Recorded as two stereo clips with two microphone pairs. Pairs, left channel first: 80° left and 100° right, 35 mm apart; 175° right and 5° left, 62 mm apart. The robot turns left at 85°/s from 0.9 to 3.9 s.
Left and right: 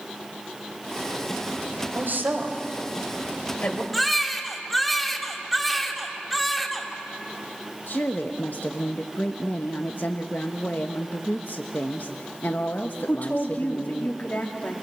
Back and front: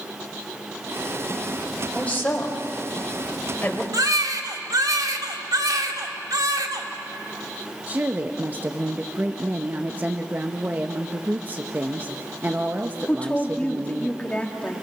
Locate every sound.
1.9 s a woman speaking: 100° right, 4 m; by 3.8 s 100° left, 4 m
3.9 s a baby crying: 10° right, 1.7 m
7.9 s a woman speaking: 65° left, 0.9 m
13.1 s a woman speaking: 115° left, 2.5 m